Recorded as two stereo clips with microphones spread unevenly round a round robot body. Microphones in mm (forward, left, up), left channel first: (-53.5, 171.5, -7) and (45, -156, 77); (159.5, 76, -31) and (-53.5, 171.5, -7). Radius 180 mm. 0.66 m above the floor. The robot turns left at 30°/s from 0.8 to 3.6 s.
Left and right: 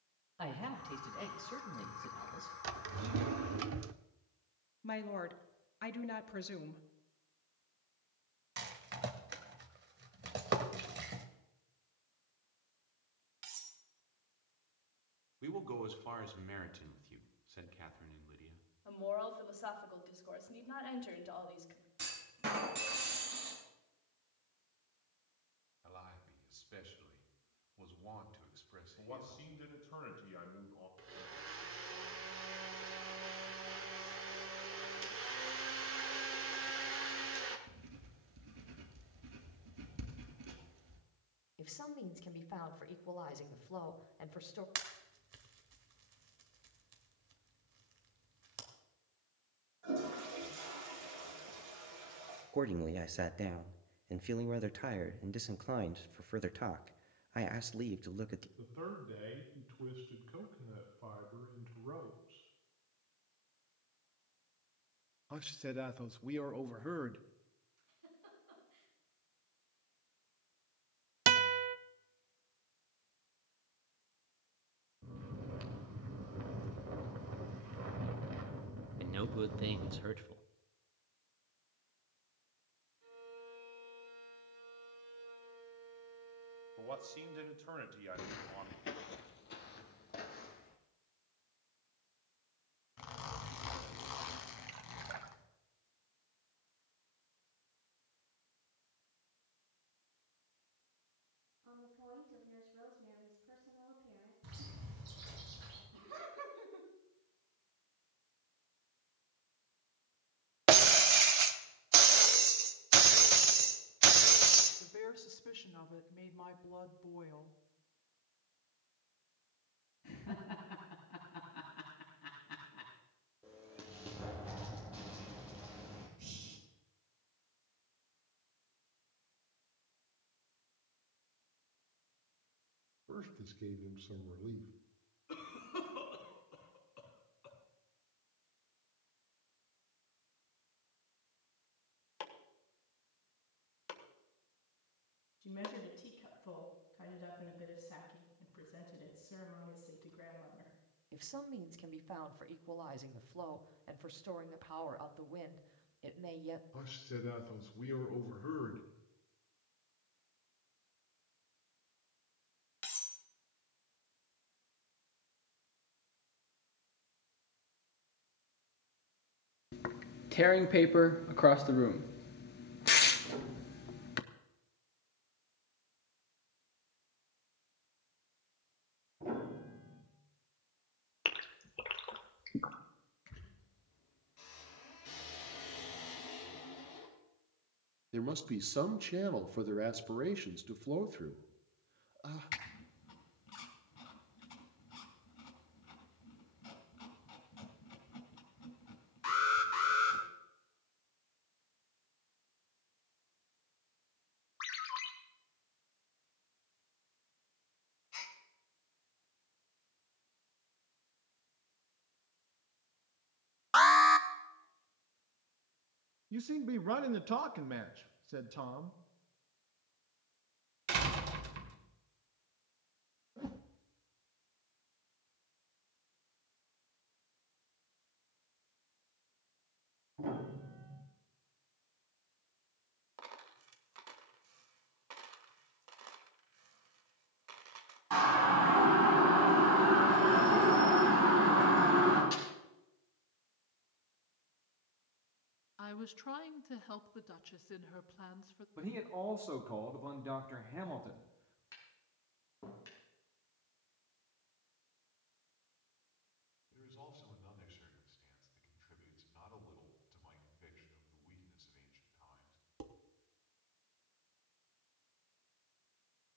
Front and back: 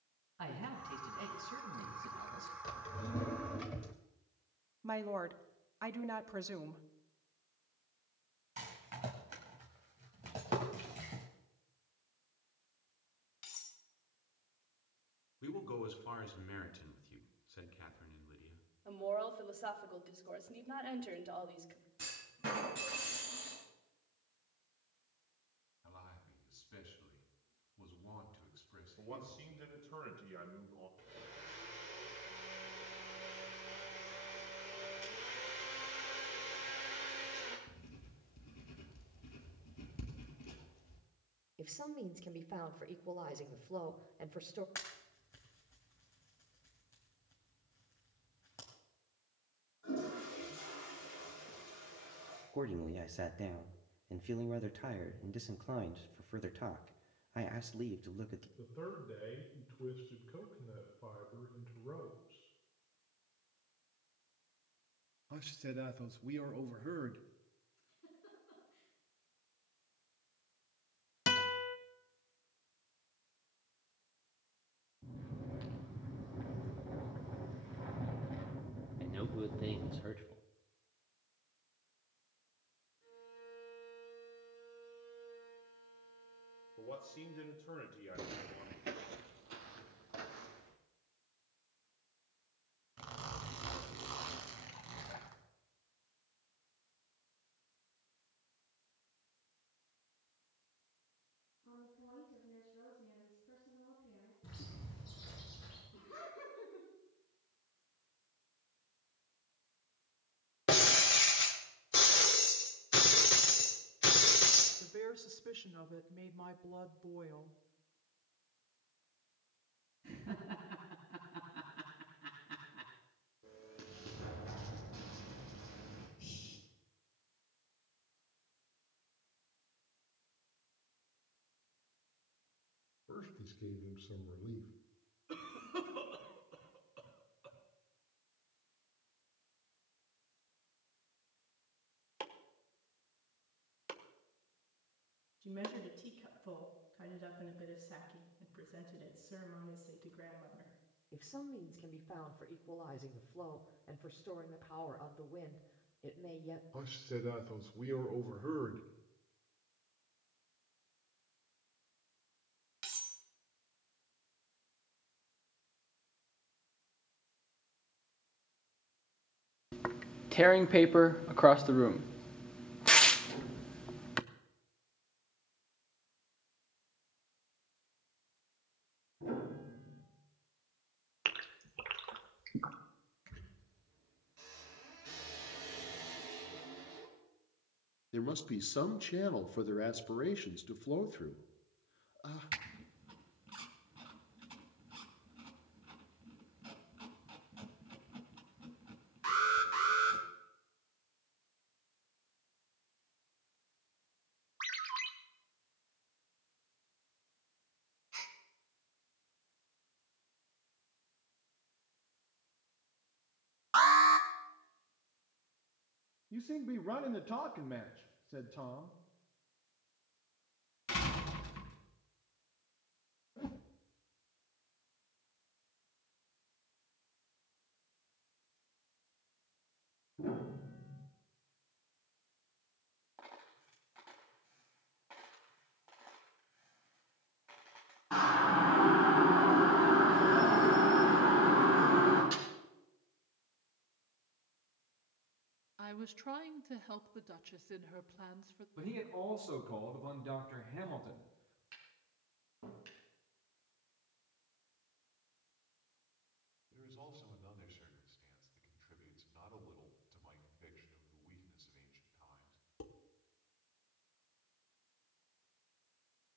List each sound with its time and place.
0.4 s a man speaking: 150° right, 4 m; by 2.5 s 155° left, 4 m
2.6 s a drawer: 90° right, 0.6 m; by 3.9 s 120° right, 0.6 m
4.8 s a woman speaking: 75° left, 1.2 m
8.6 s a rattle: 135° right, 1.3 m
13.4 s cutlery clinking: 50° right, 3.5 m
15.4 s a man speaking: 35° right, 1.9 m
18.9 s a woman speaking: 100° left, 3 m
22.0 s a clunk: 135° right, 4 m
25.8 s a man speaking: 65° right, 3.5 m
29.0 s a man speaking: 125° left, 3.5 m
31.0 s a blender: 130° right, 1.9 m
37.7 s writing: 55° right, 3 m
41.6 s a woman speaking: 100° left, 1.9 m
44.8 s a pop: 105° right, 1.9 m
49.8 s a toilet flushing: 80° right, 9.5 m
52.5 s a man speaking: 145° right, 0.6 m
58.6 s a man speaking: 110° right, 2 m
65.3 s a man speaking: straight behind, 0.8 m
67.8 s a giggle: 75° right, 8.5 m
71.3 s a guitar: 70° right, 0.7 m
75.0 s snoring: 125° right, 1.8 m
79.0 s a man speaking: 110° right, 0.8 m
83.0 s a violin: 85° right, 3.5 m
86.8 s a man speaking: 85° right, 1.8 m
88.2 s footsteps: 135° left, 0.6 m; by 90.8 s 175° left, 2 m
93.0 s a zipper: 145° left, 1.8 m
94.7 s dripping: 90° right, 0.7 m
101.6 s a woman speaking: 85° right, 9 m
104.4 s a bird: 105° right, 6 m
105.9 s laughter: 70° right, 6 m
110.7 s breaking glass: 85° right, 0.9 m
114.8 s a woman speaking: 120° left, 1.8 m
120.0 s laughter: 125° left, 5.5 m
123.4 s an explosion: 155° right, 4 m
126.2 s breathing: 50° right, 3.5 m
133.1 s a man speaking: 35° right, 2 m
135.3 s a cough: 150° left, 7 m
142.2 s chopping: 100° left, 2.0 m
145.4 s a woman speaking: 145° left, 6 m
151.1 s a woman speaking: 105° right, 1.3 m
156.7 s a man speaking: 85° left, 2.5 m
162.8 s cutlery clinking: 170° right, 2.0 m
169.7 s tearing paper: 60° left, 0.7 m
173.2 s a piano: 110° right, 2.0 m
179.2 s a piano: 145° right, 5 m
181.2 s a gasp: straight behind, 1.0 m
183.3 s a squeak: 145° left, 4 m
188.1 s a man speaking: 5° right, 0.9 m
192.5 s a squeak: 90° left, 3 m
199.2 s an alarm: 145° left, 2.5 m
204.6 s a ringtone: 95° left, 2 m
208.1 s a gasp: 125° left, 2 m
213.7 s an alarm: 170° right, 1.0 m
216.3 s a man speaking: 110° right, 0.7 m
220.9 s a door slam: 75° right, 2.5 m
223.4 s a whoosh: 20° left, 1.1 m
230.2 s a piano: 85° right, 3 m
233.2 s a dropped coin: 120° right, 1.2 m
238.1 s a siren: 110° right, 8 m; by 242.2 s 135° right, 6.5 m
242.3 s a snare drum: 155° left, 5.5 m
245.8 s a woman speaking: 115° left, 0.9 m
248.8 s a man speaking: 165° right, 1.6 m
251.7 s tapping: 170° right, 5 m
256.7 s a man speaking: 110° left, 5.5 m
262.8 s dishes clattering: 35° right, 1.1 m